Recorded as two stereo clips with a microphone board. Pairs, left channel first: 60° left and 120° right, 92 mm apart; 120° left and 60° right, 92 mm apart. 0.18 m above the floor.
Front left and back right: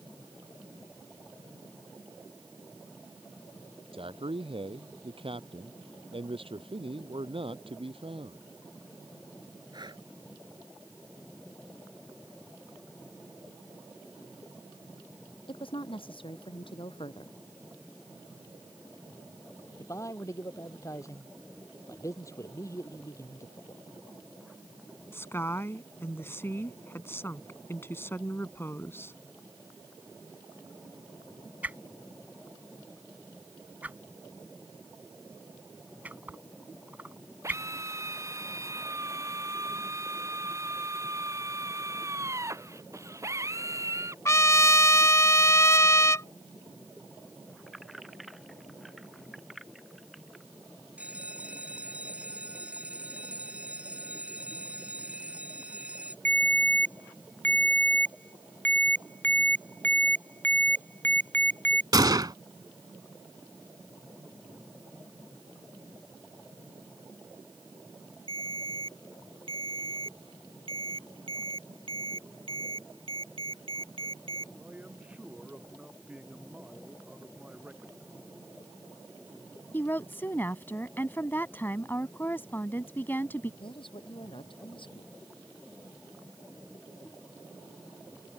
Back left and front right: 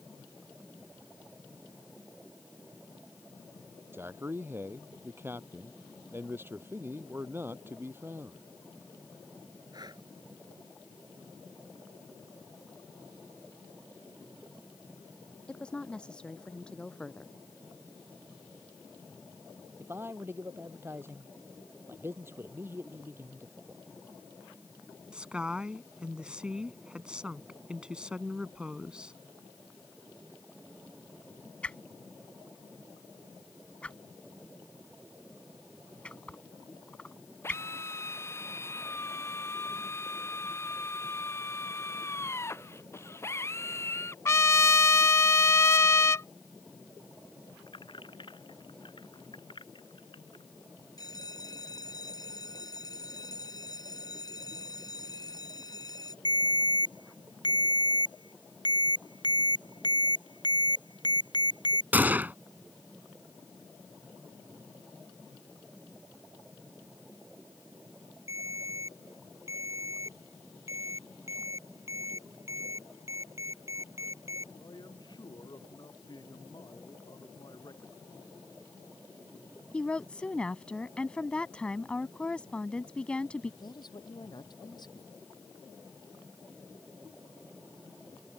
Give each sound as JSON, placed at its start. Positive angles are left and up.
{"t": 3.9, "sound": "a man speaking", "azimuth_deg": -125}
{"t": 9.7, "sound": "breathing", "azimuth_deg": -95}
{"t": 15.5, "sound": "a woman speaking", "azimuth_deg": 40}
{"t": 19.8, "sound": "a man speaking", "azimuth_deg": 5}
{"t": 25.1, "sound": "a woman speaking", "azimuth_deg": 15}
{"t": 31.6, "sound": "a whoosh", "azimuth_deg": -175}
{"t": 37.4, "sound": "a drill", "azimuth_deg": 180}
{"t": 44.2, "sound": "a trumpet", "azimuth_deg": 90}
{"t": 47.7, "sound": "keys jangling", "azimuth_deg": 150}
{"t": 51.0, "sound": "a bell", "azimuth_deg": 165}
{"t": 56.2, "sound": "a ringtone", "azimuth_deg": 125}
{"t": 61.9, "sound": "a gunshot", "azimuth_deg": -120}
{"t": 68.3, "sound": "a ringtone", "azimuth_deg": -115}
{"t": 74.6, "sound": "a man speaking", "azimuth_deg": 160}
{"t": 79.7, "sound": "a woman speaking", "azimuth_deg": 60}
{"t": 83.6, "sound": "a man speaking", "azimuth_deg": 80}